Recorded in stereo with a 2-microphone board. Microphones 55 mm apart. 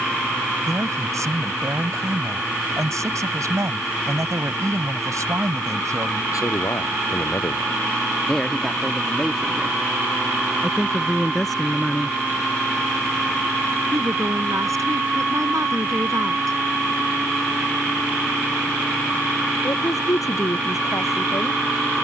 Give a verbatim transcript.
There he had seen a Baron Conrad and six of his men, and that they were eating one of the swine that they had killed. So do I, in the Netherlands. There he got hold of the lay figure. I think of reinvesting the money. We were going last week, but my mother gave out. What has he to do with these costly things?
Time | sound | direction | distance
0.7 | a man speaking | 75° right (ahead or behind) | ?
6.3 | a man speaking | 85° left | ?
8.2 | a man speaking | 5° left (ahead or behind) | ?
10.6 | a woman speaking | 5° left (ahead or behind) | ?
13.9 | a woman speaking | 80° right | ?
19.6 | a woman speaking | 85° left | ?